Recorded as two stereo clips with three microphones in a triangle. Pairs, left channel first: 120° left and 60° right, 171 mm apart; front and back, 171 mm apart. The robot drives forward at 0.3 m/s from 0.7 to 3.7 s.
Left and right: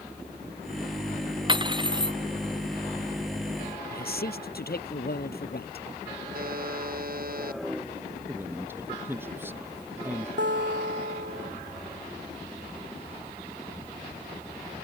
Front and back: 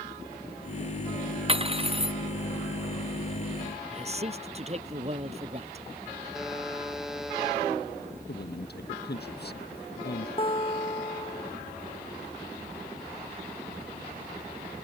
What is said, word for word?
has ceased to take the world for granted. Everyone take a pinch of salt. Um,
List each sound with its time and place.
1.5 s cutlery clinking: 120° right; by 2.2 s 125° right
3.9 s a man speaking: 130° left
6.3 s a buzzer: 90° right
8.3 s a man speaking: 20° left
10.4 s a guitar: 60° right